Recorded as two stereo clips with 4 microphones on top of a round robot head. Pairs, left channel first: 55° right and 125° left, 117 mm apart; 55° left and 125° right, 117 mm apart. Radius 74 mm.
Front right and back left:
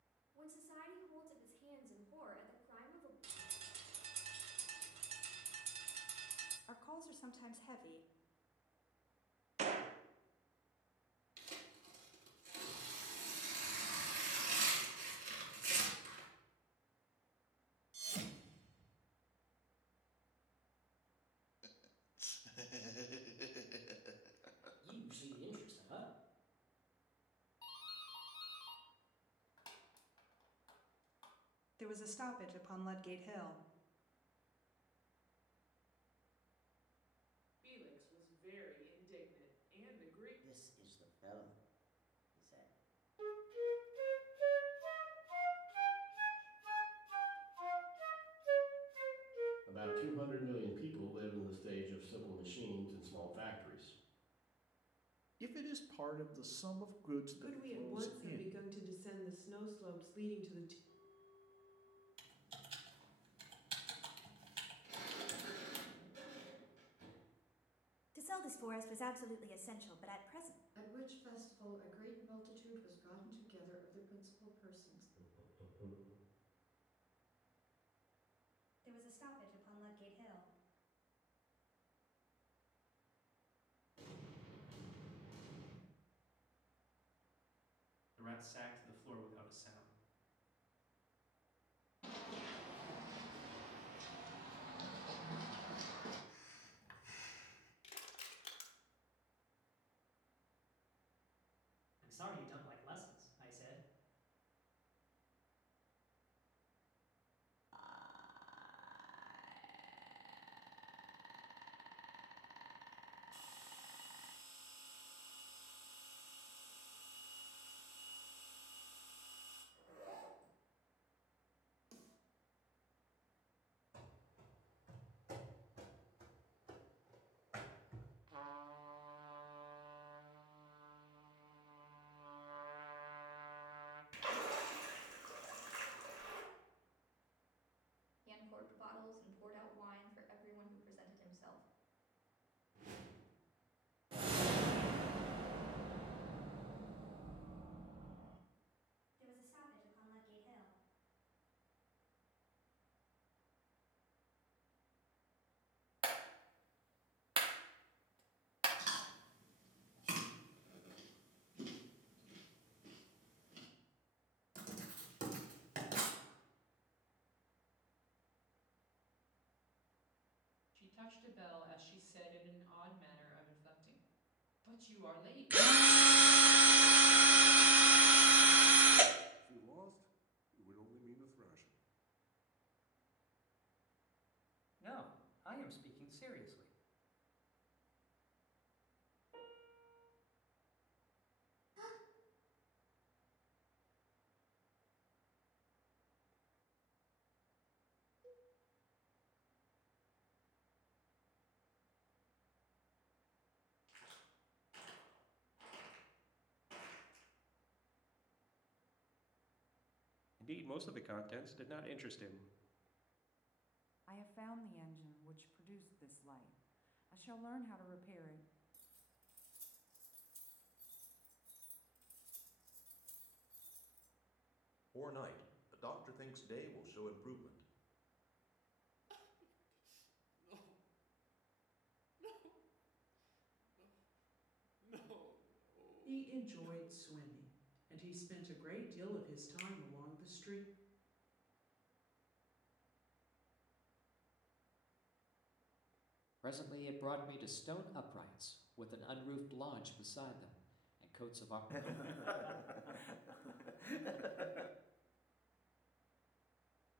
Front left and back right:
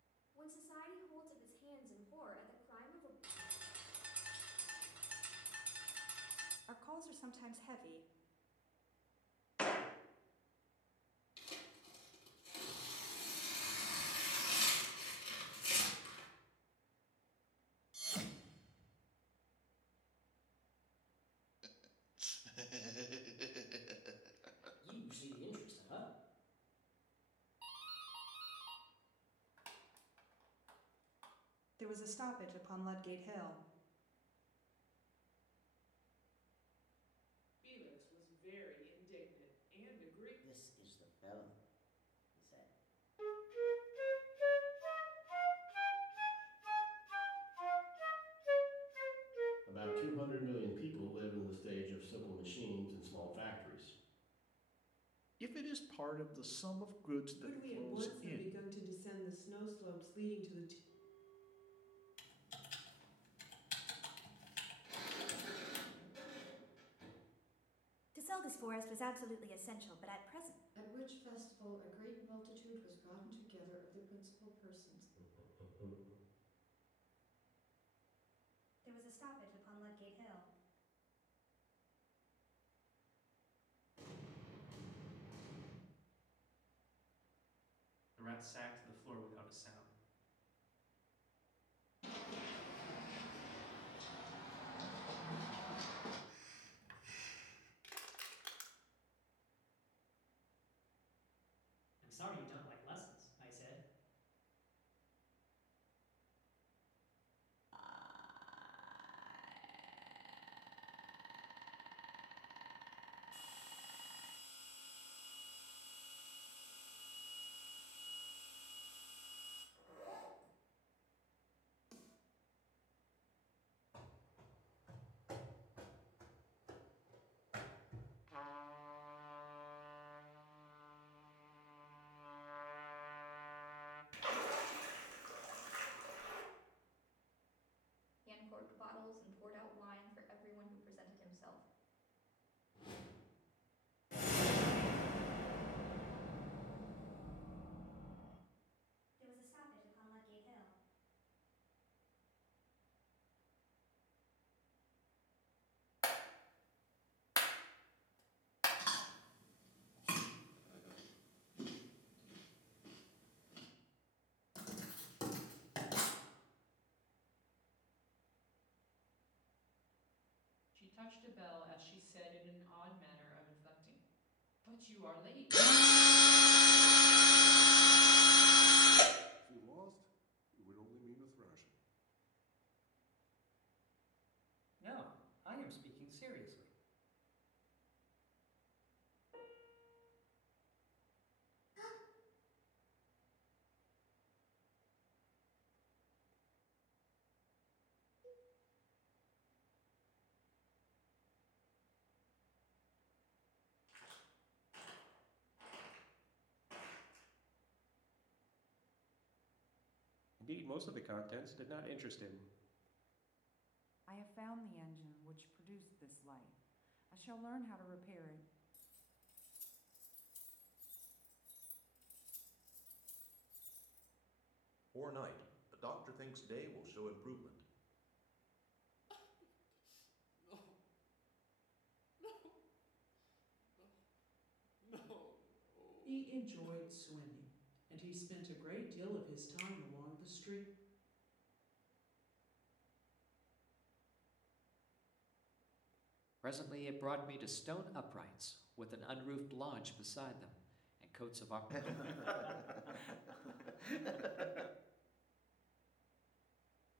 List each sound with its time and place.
0.3 s a woman speaking: 110° left, 1.9 m
3.2 s a bird: 155° left, 0.6 m
6.7 s a woman speaking: 90° right, 0.8 m
9.6 s a gunshot: 135° left, 0.7 m
11.4 s tearing paper: 105° left, 1.9 m
17.9 s a thud: 150° left, 0.6 m
21.6 s laughter: 55° right, 0.9 m
24.8 s a man speaking: 90° left, 2 m
27.6 s a doorbell: 65° right, 1.4 m
31.8 s a woman speaking: 150° right, 1.1 m
37.6 s a woman speaking: 50° left, 2.5 m
40.4 s a man speaking: 85° left, 1.3 m
43.2 s a flute: 135° left, 1.1 m
49.7 s a man speaking: 80° left, 2.0 m
55.4 s a man speaking: 135° left, 0.8 m
57.4 s a woman speaking: 45° left, 2 m
60.9 s a bell: 80° left, 2 m
62.2 s typing on a keyboard: 75° left, 0.9 m
64.8 s a sliding door: 150° left, 2 m
68.2 s a woman speaking: 5° right, 0.8 m
70.8 s a woman speaking: 175° right, 3.5 m
75.2 s laughter: 170° left, 2.5 m
78.8 s a woman speaking: 170° left, 4 m
84.0 s an explosion: 165° left, 2.5 m
88.2 s a man speaking: 155° left, 4 m
92.0 s running footsteps: 20° left, 1.2 m; by 96.2 s 140° left, 2 m
96.3 s breathing: 130° right, 1.0 m
97.8 s crushing: 20° right, 1.1 m
102.0 s a man speaking: 60° left, 1.8 m
107.7 s a rattle: 175° right, 0.9 m
113.3 s a bell: 60° left, 2 m
119.8 s a zipper: 130° left, 2.5 m
121.9 s a snare drum: 140° left, 1.5 m
123.9 s running footsteps: 135° left, 2.5 m; by 128.2 s 160° right, 1.9 m
128.3 s a trumpet: 135° left, 0.7 m
134.1 s a splash: straight behind, 2.5 m
138.2 s a woman speaking: 135° left, 3 m
142.8 s a whoosh: 110° left, 0.7 m
144.1 s a whoosh: 75° left, 1.0 m
149.2 s a woman speaking: 175° right, 3.5 m
156.0 s a clap: 105° left, 1.3 m
158.8 s chewing: 130° left, 1.9 m
164.6 s writing: 115° left, 2 m
170.8 s a woman speaking: 160° left, 3.5 m
175.5 s a drill: 55° left, 0.8 m
179.4 s a man speaking: 175° right, 0.8 m
184.8 s a man speaking: 140° right, 1.1 m
189.3 s a piano: 170° left, 1.8 m
191.8 s a gasp: 70° left, 1.1 m
198.2 s a cowbell: 175° left, 2.5 m
203.9 s a crack: 165° left, 4 m
210.4 s a man speaking: 140° right, 0.7 m
214.1 s a woman speaking: 5° right, 0.7 m
218.7 s keys jangling: 55° left, 2.0 m
224.9 s a man speaking: 90° right, 1.0 m
229.1 s crying: 105° left, 0.7 m
236.1 s a woman speaking: 165° right, 2.5 m
239.6 s a finger snap: 135° right, 1.1 m
246.4 s a man speaking: 30° right, 0.8 m
251.7 s laughter: 15° right, 0.6 m